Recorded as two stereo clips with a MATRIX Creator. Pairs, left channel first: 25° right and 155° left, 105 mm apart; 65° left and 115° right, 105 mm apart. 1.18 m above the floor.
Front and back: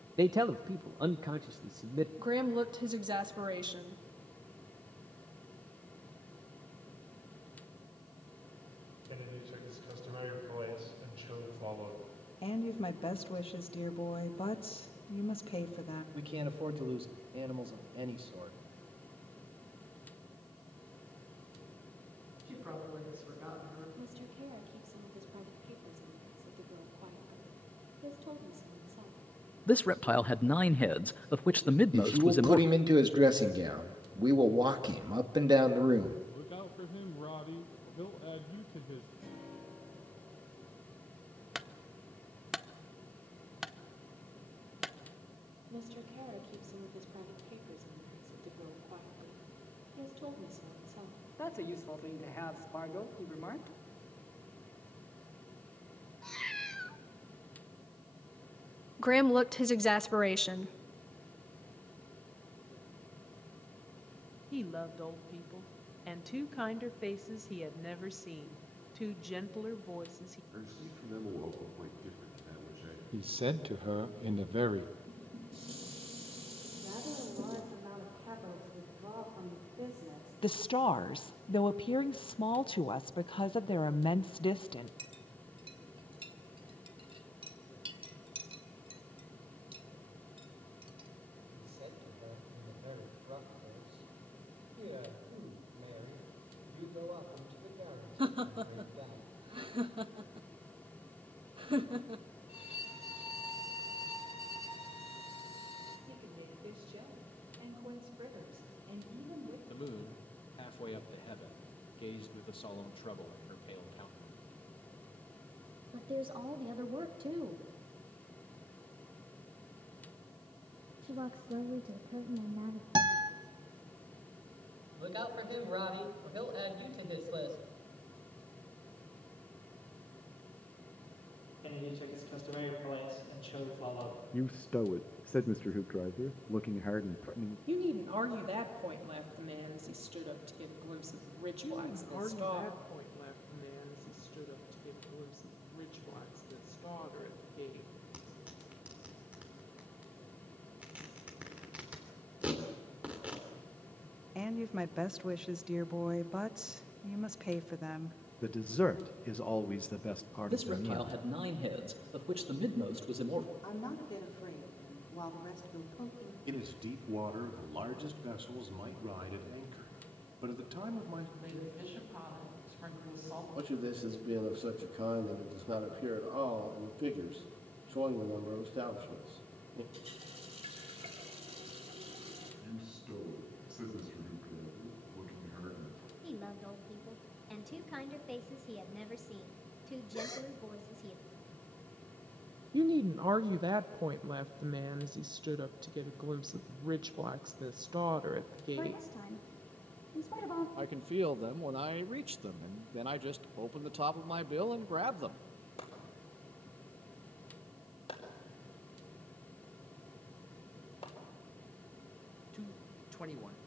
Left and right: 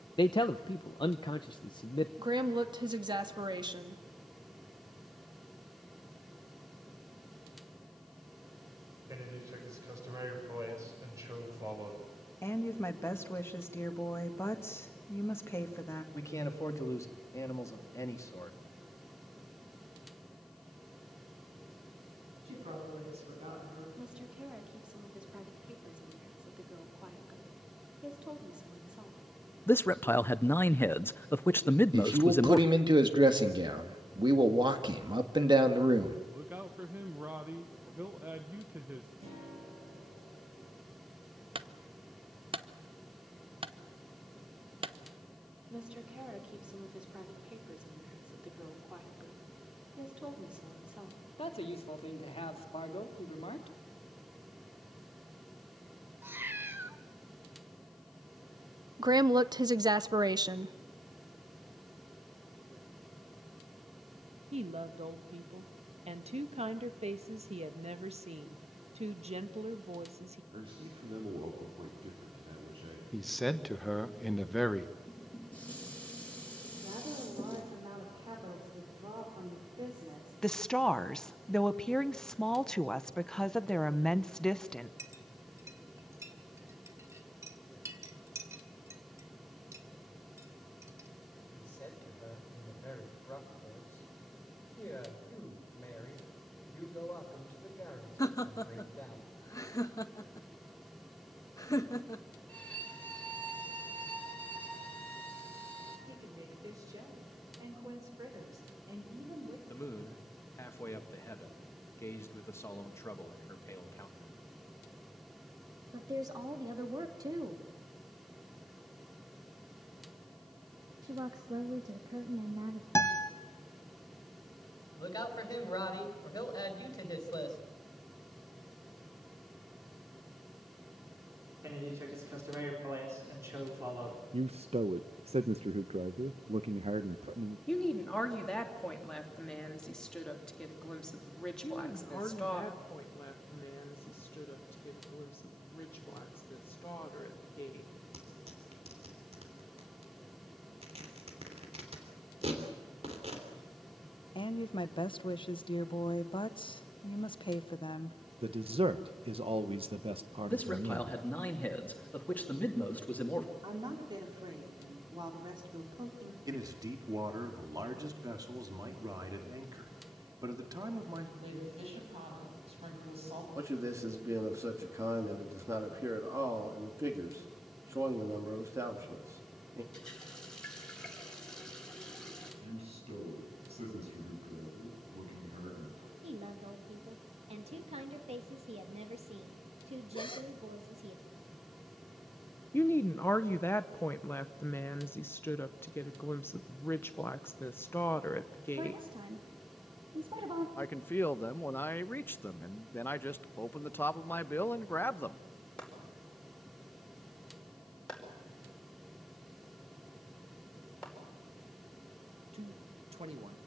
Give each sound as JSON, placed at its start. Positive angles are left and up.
{"t": 0.2, "sound": "a man speaking", "azimuth_deg": 110, "distance_m": 0.6}
{"t": 2.2, "sound": "a woman speaking", "azimuth_deg": -160, "distance_m": 1.5}
{"t": 9.1, "sound": "a man speaking", "azimuth_deg": -175, "distance_m": 6.5}
{"t": 12.4, "sound": "a woman speaking", "azimuth_deg": 0, "distance_m": 1.8}
{"t": 16.1, "sound": "a man speaking", "azimuth_deg": 130, "distance_m": 2.0}
{"t": 22.4, "sound": "a woman speaking", "azimuth_deg": -130, "distance_m": 8.5}
{"t": 24.0, "sound": "a woman speaking", "azimuth_deg": 165, "distance_m": 3.0}
{"t": 29.7, "sound": "a man speaking", "azimuth_deg": 35, "distance_m": 0.5}
{"t": 31.9, "sound": "a man speaking", "azimuth_deg": -155, "distance_m": 1.9}
{"t": 36.3, "sound": "a man speaking", "azimuth_deg": -40, "distance_m": 0.9}
{"t": 39.2, "sound": "a guitar", "azimuth_deg": -115, "distance_m": 9.0}
{"t": 41.5, "sound": "a clunk", "azimuth_deg": -115, "distance_m": 0.7}
{"t": 45.7, "sound": "a woman speaking", "azimuth_deg": 170, "distance_m": 3.5}
{"t": 51.4, "sound": "a man speaking", "azimuth_deg": 45, "distance_m": 2.0}
{"t": 56.2, "sound": "a cat meowing", "azimuth_deg": -100, "distance_m": 0.9}
{"t": 59.0, "sound": "a woman speaking", "azimuth_deg": -105, "distance_m": 0.6}
{"t": 64.5, "sound": "a woman speaking", "azimuth_deg": -115, "distance_m": 1.1}
{"t": 70.5, "sound": "a man speaking", "azimuth_deg": -145, "distance_m": 3.0}
{"t": 73.1, "sound": "a man speaking", "azimuth_deg": 155, "distance_m": 1.1}
{"t": 75.1, "sound": "dishes clattering", "azimuth_deg": 140, "distance_m": 4.0}
{"t": 76.6, "sound": "a woman speaking", "azimuth_deg": -155, "distance_m": 3.5}
{"t": 80.4, "sound": "a woman speaking", "azimuth_deg": -15, "distance_m": 0.7}
{"t": 85.0, "sound": "a clink", "azimuth_deg": -175, "distance_m": 1.4}
{"t": 91.5, "sound": "a man speaking", "azimuth_deg": 145, "distance_m": 6.0}
{"t": 98.2, "sound": "laughter", "azimuth_deg": 125, "distance_m": 1.3}
{"t": 102.5, "sound": "a violin", "azimuth_deg": -5, "distance_m": 3.0}
{"t": 106.1, "sound": "a woman speaking", "azimuth_deg": -170, "distance_m": 5.0}
{"t": 109.7, "sound": "a man speaking", "azimuth_deg": 5, "distance_m": 1.9}
{"t": 115.9, "sound": "a woman speaking", "azimuth_deg": -165, "distance_m": 2.5}
{"t": 121.0, "sound": "a woman speaking", "azimuth_deg": -165, "distance_m": 1.4}
{"t": 123.0, "sound": "a guitar", "azimuth_deg": 125, "distance_m": 1.5}
{"t": 125.0, "sound": "a man speaking", "azimuth_deg": 125, "distance_m": 3.5}
{"t": 131.6, "sound": "a man speaking", "azimuth_deg": -50, "distance_m": 4.0}
{"t": 134.3, "sound": "a man speaking", "azimuth_deg": -100, "distance_m": 0.6}
{"t": 137.7, "sound": "a woman speaking", "azimuth_deg": 150, "distance_m": 3.0}
{"t": 141.6, "sound": "a woman speaking", "azimuth_deg": 0, "distance_m": 1.8}
{"t": 148.1, "sound": "tearing paper", "azimuth_deg": -125, "distance_m": 3.0}
{"t": 154.3, "sound": "a woman speaking", "azimuth_deg": 75, "distance_m": 0.9}
{"t": 158.4, "sound": "a man speaking", "azimuth_deg": -100, "distance_m": 1.1}
{"t": 160.5, "sound": "a man speaking", "azimuth_deg": 140, "distance_m": 3.0}
{"t": 163.6, "sound": "a woman speaking", "azimuth_deg": -65, "distance_m": 2.5}
{"t": 166.4, "sound": "a man speaking", "azimuth_deg": -165, "distance_m": 2.0}
{"t": 171.4, "sound": "a woman speaking", "azimuth_deg": -130, "distance_m": 7.5}
{"t": 173.6, "sound": "a man speaking", "azimuth_deg": -175, "distance_m": 2.5}
{"t": 179.9, "sound": "a running tap", "azimuth_deg": 150, "distance_m": 5.0}
{"t": 182.6, "sound": "a man speaking", "azimuth_deg": -120, "distance_m": 9.0}
{"t": 186.2, "sound": "a woman speaking", "azimuth_deg": -110, "distance_m": 1.9}
{"t": 190.1, "sound": "a gasp", "azimuth_deg": 30, "distance_m": 1.1}
{"t": 192.7, "sound": "a woman speaking", "azimuth_deg": 130, "distance_m": 0.7}
{"t": 198.8, "sound": "a woman speaking", "azimuth_deg": -75, "distance_m": 1.8}
{"t": 200.8, "sound": "a man speaking", "azimuth_deg": 140, "distance_m": 0.7}
{"t": 205.8, "sound": "chopping", "azimuth_deg": -15, "distance_m": 5.0}
{"t": 212.5, "sound": "a man speaking", "azimuth_deg": -105, "distance_m": 1.5}